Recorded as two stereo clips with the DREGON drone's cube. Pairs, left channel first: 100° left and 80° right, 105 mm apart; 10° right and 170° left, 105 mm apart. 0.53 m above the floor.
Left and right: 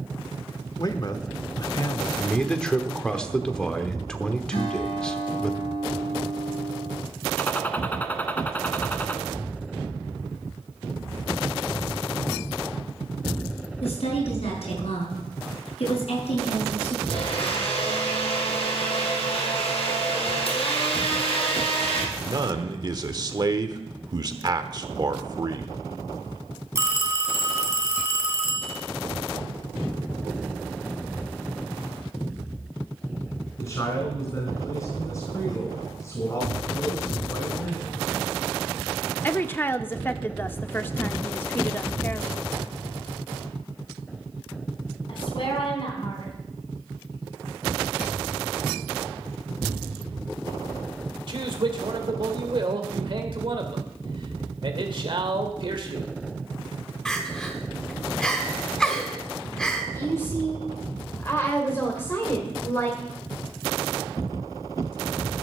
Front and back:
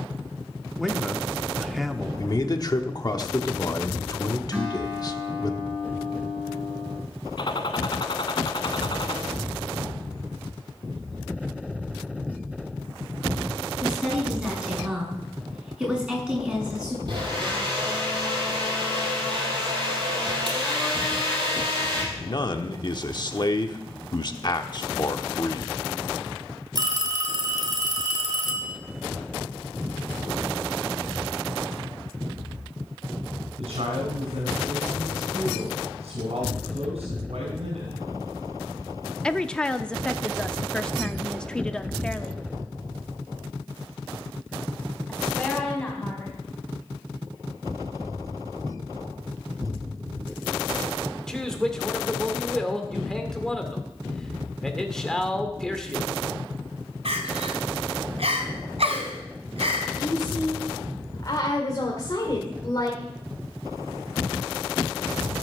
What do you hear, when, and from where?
0.8 s a man speaking: 80° left, 0.9 m
2.2 s a man speaking: 20° left, 1.1 m
4.5 s a guitar: 95° left, 6 m
7.4 s a gunshot: 25° left, 1.2 m
13.8 s a woman speaking: 90° left, 6 m
17.1 s a blender: 130° left, 4.5 m
22.1 s a man speaking: 45° right, 1.1 m
26.8 s a phone ringing: 140° right, 2.5 m
33.6 s a man speaking: 155° left, 4 m
39.2 s a woman speaking: 60° left, 0.7 m
45.1 s a woman speaking: 70° left, 4.5 m
51.3 s a man speaking: 95° right, 2 m
57.0 s crying: 175° right, 3 m
60.0 s a woman speaking: 40° left, 2 m